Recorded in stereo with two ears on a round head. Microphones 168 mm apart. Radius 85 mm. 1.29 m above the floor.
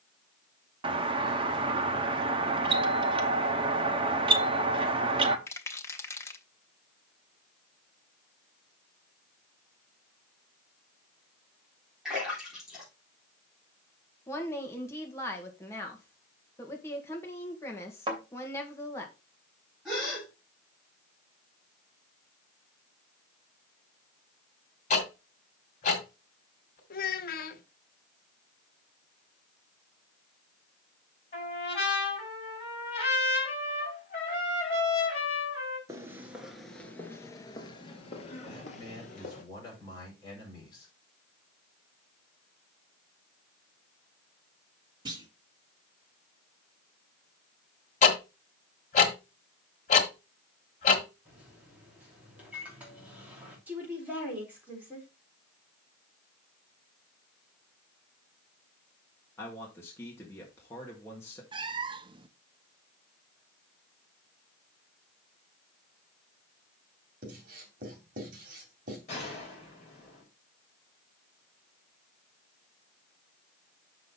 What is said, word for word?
One may indeed lie with the mouth, but with the accompanying grimace, one nevertheless. Mama. That man is one of my enemies. She would be very exclusive. I want the ski to be a part of oneself.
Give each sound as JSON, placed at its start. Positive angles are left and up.
{"t": 0.8, "sound": "a doorbell", "side_deg": -30, "distance_m": 0.8}
{"t": 5.5, "sound": "a rattle", "side_deg": 15, "distance_m": 0.8}
{"t": 12.1, "sound": "a splash", "side_deg": -5, "distance_m": 4.0}
{"t": 14.3, "sound": "a woman speaking", "side_deg": 15, "distance_m": 1.7}
{"t": 18.1, "sound": "a thud", "side_deg": -25, "distance_m": 2.5}
{"t": 19.9, "sound": "a gasp", "side_deg": -5, "distance_m": 6.0}
{"t": 24.9, "sound": "ticking", "side_deg": 40, "distance_m": 2.5}
{"t": 26.9, "sound": "a child speaking", "side_deg": 55, "distance_m": 1.1}
{"t": 31.3, "sound": "a trumpet", "side_deg": 35, "distance_m": 5.0}
{"t": 35.9, "sound": "footsteps", "side_deg": -20, "distance_m": 1.3}
{"t": 38.4, "sound": "a man speaking", "side_deg": 25, "distance_m": 5.0}
{"t": 45.0, "sound": "a clunk", "side_deg": -25, "distance_m": 2.0}
{"t": 48.0, "sound": "ticking", "side_deg": 45, "distance_m": 1.4}
{"t": 51.2, "sound": "a microwave", "side_deg": -10, "distance_m": 3.0}
{"t": 53.7, "sound": "a woman speaking", "side_deg": -10, "distance_m": 4.0}
{"t": 59.4, "sound": "a man speaking", "side_deg": 15, "distance_m": 1.9}
{"t": 61.5, "sound": "a cat meowing", "side_deg": -30, "distance_m": 0.6}
{"t": 67.2, "sound": "writing", "side_deg": -50, "distance_m": 3.0}
{"t": 69.1, "sound": "a gunshot", "side_deg": 35, "distance_m": 4.0}